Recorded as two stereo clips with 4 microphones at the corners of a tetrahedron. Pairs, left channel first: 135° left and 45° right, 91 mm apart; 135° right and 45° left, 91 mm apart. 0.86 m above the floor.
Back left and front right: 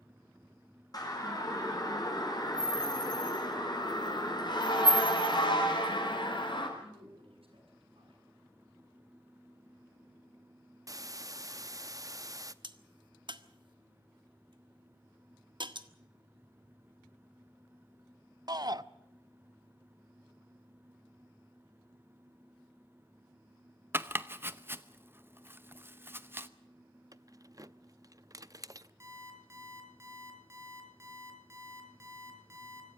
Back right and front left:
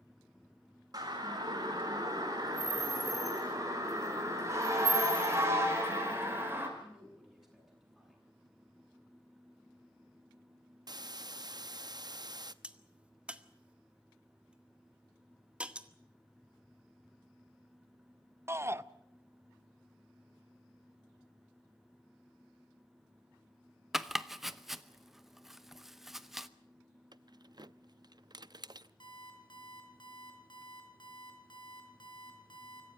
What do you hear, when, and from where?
0.9 s a siren: 90° left, 7 m; by 6.7 s 110° left, 5.5 m
6.8 s a man speaking: 45° right, 8.5 m
10.9 s a hiss: 5° left, 0.7 m
12.6 s a crack: 30° right, 1.0 m
18.5 s a shout: 10° right, 0.8 m
23.9 s chopping: 40° right, 0.7 m
27.1 s keys jangling: 5° left, 0.6 m
29.0 s an alarm clock: 105° right, 4.5 m